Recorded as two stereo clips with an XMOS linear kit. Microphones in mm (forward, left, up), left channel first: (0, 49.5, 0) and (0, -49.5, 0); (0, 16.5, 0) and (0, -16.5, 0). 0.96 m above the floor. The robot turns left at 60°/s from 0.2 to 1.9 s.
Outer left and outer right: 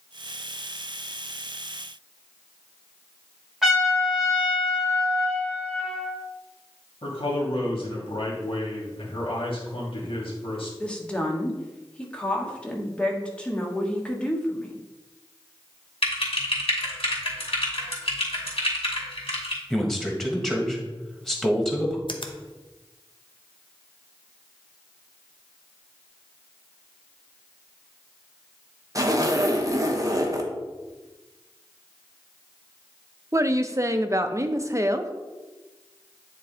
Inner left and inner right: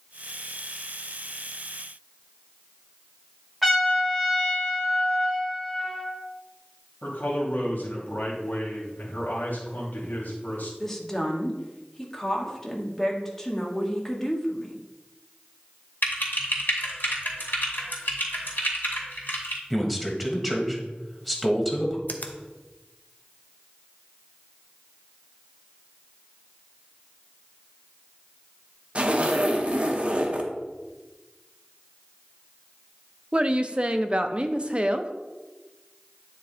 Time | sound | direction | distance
3.6 | a trumpet | 5° right (ahead or behind) | 3 m
7.0 | a man speaking | 60° left (ahead or behind) | 2.5 m
10.8 | a woman speaking | 10° left (ahead or behind) | 1.3 m
16.0 | typing on a keyboard | 75° left (ahead or behind) | 3 m
19.7 | a man speaking | centre (ahead or behind) | 1.4 m
22.1 | a finger snap | 55° left (ahead or behind) | 0.7 m
28.9 | a zipper | 35° right (ahead or behind) | 0.8 m
33.3 | a woman speaking | 30° right (ahead or behind) | 0.6 m